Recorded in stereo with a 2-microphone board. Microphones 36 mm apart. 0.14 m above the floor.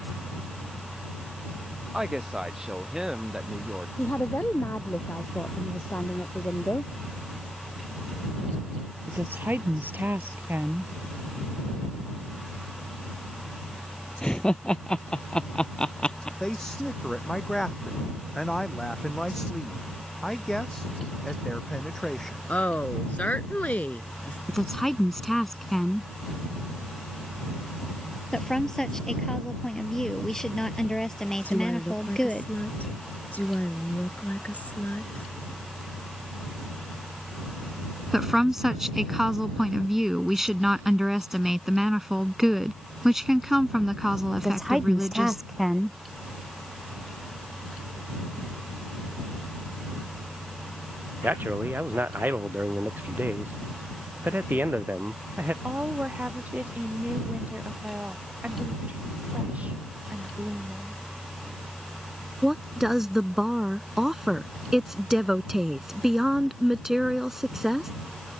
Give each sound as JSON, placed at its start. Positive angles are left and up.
{"t": 1.9, "sound": "a woman speaking", "side_deg": -20}
{"t": 4.0, "sound": "a woman speaking", "side_deg": 65}
{"t": 9.1, "sound": "a woman speaking", "side_deg": -60}
{"t": 14.2, "sound": "laughter", "side_deg": 20}
{"t": 16.4, "sound": "a man speaking", "side_deg": 10}
{"t": 22.5, "sound": "a woman speaking", "side_deg": 40}
{"t": 24.5, "sound": "a woman speaking", "side_deg": 10}
{"t": 28.3, "sound": "a woman speaking", "side_deg": 15}
{"t": 31.4, "sound": "a woman speaking", "side_deg": 50}
{"t": 38.1, "sound": "a woman speaking", "side_deg": -15}
{"t": 44.4, "sound": "a woman speaking", "side_deg": -10}
{"t": 51.2, "sound": "a man speaking", "side_deg": -60}
{"t": 55.6, "sound": "a woman speaking", "side_deg": -45}
{"t": 62.4, "sound": "a woman speaking", "side_deg": -15}